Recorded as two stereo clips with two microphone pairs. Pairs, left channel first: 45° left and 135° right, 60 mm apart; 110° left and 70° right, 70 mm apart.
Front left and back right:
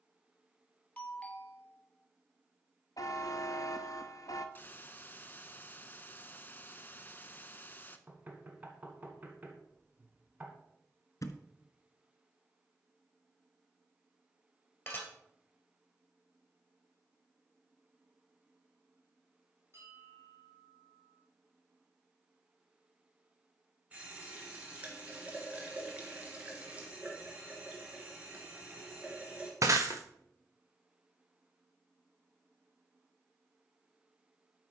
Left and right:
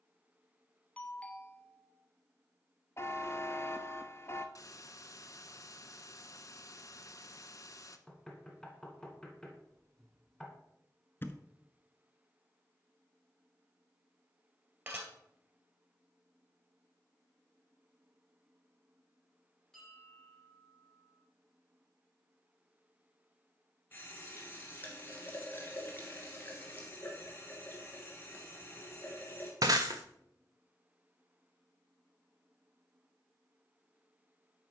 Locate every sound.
1.0 s a doorbell: 70° left, 1.5 m
3.0 s a buzzer: 55° left, 0.7 m
4.5 s a hiss: 95° left, 0.5 m
8.1 s knocking: 175° right, 1.2 m
11.2 s a thud: 50° left, 0.6 m
14.9 s dishes clattering: 15° right, 2 m
19.7 s a bell: 170° right, 2.5 m
23.9 s a running tap: 165° left, 1.9 m
29.6 s breaking glass: 100° right, 1.1 m